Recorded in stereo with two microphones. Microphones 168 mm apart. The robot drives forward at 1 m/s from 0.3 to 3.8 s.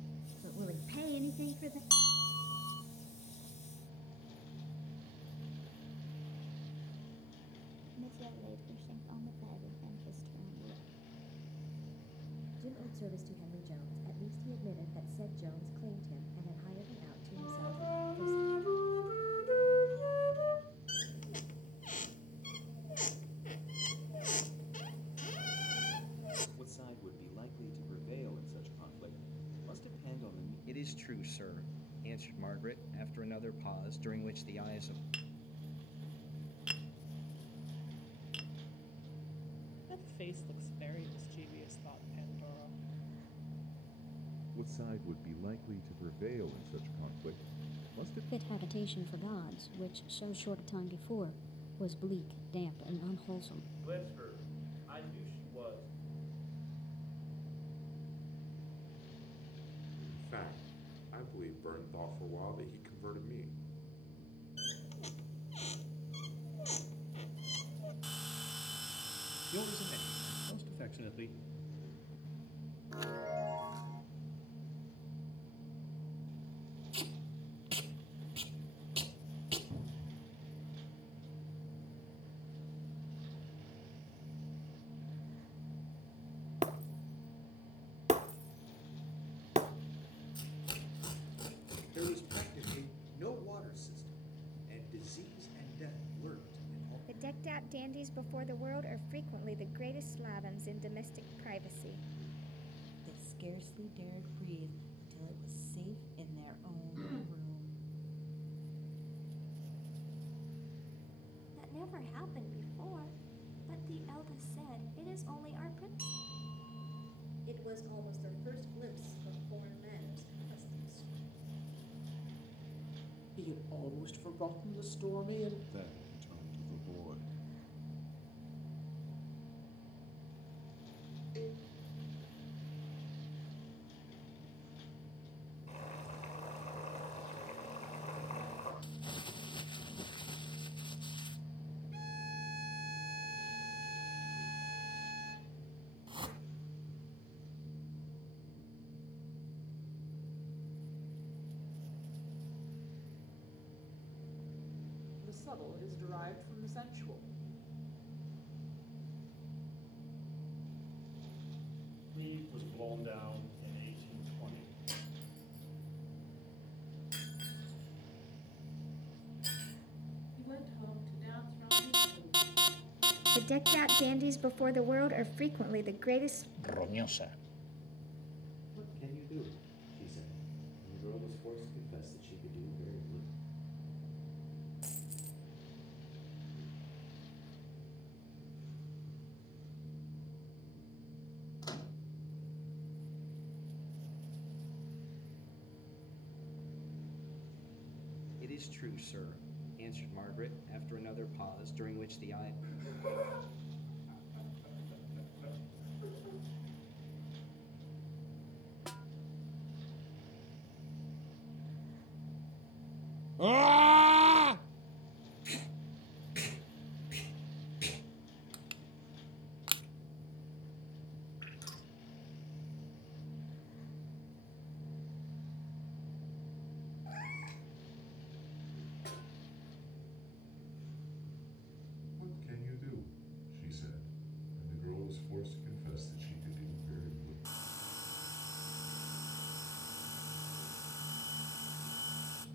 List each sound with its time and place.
0.4 s a woman speaking: 55° right (ahead or behind), 1.1 m; by 1.8 s 50° right (ahead or behind), 1.1 m
1.9 s a bell: 25° left (ahead or behind), 0.8 m; by 2.8 s 15° left (ahead or behind), 1.1 m
8.0 s a woman speaking: 40° right (ahead or behind), 0.9 m
12.6 s a woman speaking: 20° right (ahead or behind), 1.1 m
17.4 s a flute: 40° left (ahead or behind), 3.5 m
20.9 s a squeak: 50° left (ahead or behind), 0.5 m
26.6 s a man speaking: 35° left (ahead or behind), 2 m
30.7 s a man speaking: 65° left (ahead or behind), 0.8 m
35.1 s tapping: 5° right (ahead or behind), 0.6 m
39.9 s a woman speaking: 45° left (ahead or behind), 0.8 m
44.5 s a man speaking: 75° right (ahead or behind), 0.6 m
48.3 s a woman speaking: 30° left (ahead or behind), 0.7 m
53.8 s a man speaking: 15° right (ahead or behind), 6 m
60.1 s a man speaking: 85° left, 2.5 m
64.6 s a squeak: 40° left (ahead or behind), 0.7 m
68.0 s a bell: centre (ahead or behind), 1.3 m
69.5 s a man speaking: 55° left (ahead or behind), 1.5 m
72.9 s a chime: 20° right (ahead or behind), 1.1 m
76.9 s tape being pulled: 35° right (ahead or behind), 1.7 m
79.7 s a cupboard door: 40° right (ahead or behind), 6.5 m
86.6 s breaking glass: 40° right (ahead or behind), 1.2 m
90.3 s tearing paper: 25° left (ahead or behind), 3.5 m
92.0 s a man speaking: 75° left (ahead or behind), 3 m
97.1 s a woman speaking: 55° right (ahead or behind), 0.6 m
103.0 s a woman speaking: 30° right (ahead or behind), 1.3 m
107.0 s throat clearing: 5° right (ahead or behind), 6.5 m
111.6 s a woman speaking: 5° left (ahead or behind), 2.5 m
116.0 s a bell: 60° left (ahead or behind), 8.5 m
117.5 s a woman speaking: 80° right, 5 m
123.4 s a woman speaking: 35° left (ahead or behind), 2.5 m
125.7 s a man speaking: 35° right (ahead or behind), 1.7 m
131.3 s a cowbell: 60° left (ahead or behind), 3.5 m
135.7 s boiling: 45° left (ahead or behind), 7 m
138.8 s crumpling: 30° left (ahead or behind), 0.8 m
141.9 s a violin: 75° right (ahead or behind), 1.3 m
146.1 s a whoosh: 30° right (ahead or behind), 2 m
155.2 s a woman speaking: 20° right (ahead or behind), 3.5 m
162.1 s a man speaking: 25° right (ahead or behind), 6.5 m
164.9 s breaking glass: 55° right (ahead or behind), 6 m
170.4 s a woman speaking: 80° left, 7.5 m
171.7 s an alarm: 25° right (ahead or behind), 1.5 m
173.3 s a woman speaking: 80° right, 1.1 m
176.6 s a man speaking: 60° left (ahead or behind), 0.6 m
178.8 s a man speaking: 45° left (ahead or behind), 3.5 m
184.8 s a dropped coin: 5° right (ahead or behind), 1.6 m
191.6 s a microwave: 25° left (ahead or behind), 2 m
198.4 s a man speaking: 60° left (ahead or behind), 2 m
202.6 s laughter: 55° left (ahead or behind), 7.5 m
208.9 s a snare drum: centre (ahead or behind), 0.5 m
213.4 s a scream: 40° right (ahead or behind), 0.7 m
215.4 s tape being pulled: 70° left (ahead or behind), 7.5 m
218.5 s crushing: 30° right (ahead or behind), 0.5 m
221.4 s dripping: 20° left (ahead or behind), 5 m
227.1 s a cat meowing: 60° left (ahead or behind), 1.9 m
229.1 s a snare drum: 85° left, 9 m
232.2 s a man speaking: 85° right, 9 m
237.4 s a bell: 15° left (ahead or behind), 1.8 m